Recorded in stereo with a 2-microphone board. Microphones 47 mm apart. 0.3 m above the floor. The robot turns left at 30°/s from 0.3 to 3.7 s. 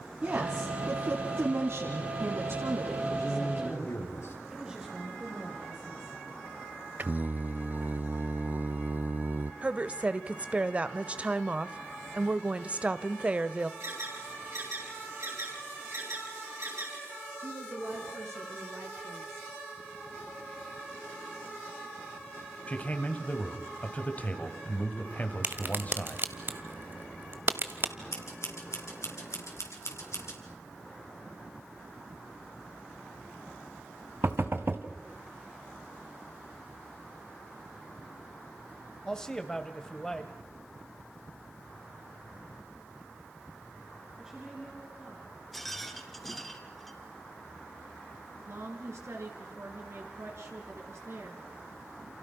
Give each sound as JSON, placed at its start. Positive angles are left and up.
{"t": 0.2, "sound": "a woman speaking", "azimuth_deg": -25, "distance_m": 2.5}
{"t": 3.0, "sound": "a man speaking", "side_deg": 80, "distance_m": 7.0}
{"t": 4.5, "sound": "a woman speaking", "side_deg": -20, "distance_m": 7.5}
{"t": 7.0, "sound": "singing", "side_deg": -40, "distance_m": 0.6}
{"t": 9.6, "sound": "a woman speaking", "side_deg": -25, "distance_m": 1.0}
{"t": 13.8, "sound": "an alarm", "side_deg": -70, "distance_m": 7.5}
{"t": 17.4, "sound": "a woman speaking", "side_deg": -65, "distance_m": 5.0}
{"t": 22.7, "sound": "a man speaking", "side_deg": 30, "distance_m": 2.0}
{"t": 25.4, "sound": "a crack", "side_deg": -45, "distance_m": 1.4}
{"t": 28.1, "sound": "scissors", "side_deg": 75, "distance_m": 3.5}
{"t": 34.2, "sound": "knocking", "side_deg": -50, "distance_m": 1.6}
{"t": 39.0, "sound": "a man speaking", "side_deg": 15, "distance_m": 1.4}
{"t": 44.2, "sound": "a woman speaking", "side_deg": -10, "distance_m": 5.0}
{"t": 45.5, "sound": "a rattle", "side_deg": 5, "distance_m": 2.5}
{"t": 48.5, "sound": "a woman speaking", "side_deg": -75, "distance_m": 4.0}